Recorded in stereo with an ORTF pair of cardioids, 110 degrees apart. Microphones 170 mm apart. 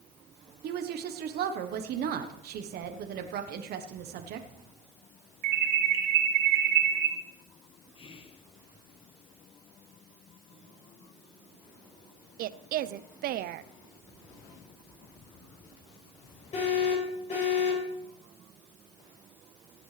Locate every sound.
0.6 s a woman speaking: 65° right, 1.1 m
5.4 s an alarm: 65° right, 1.8 m
8.0 s whispering: 30° left, 1.2 m
12.4 s a woman speaking: 65° right, 0.6 m
16.5 s an alarm: 45° left, 7.5 m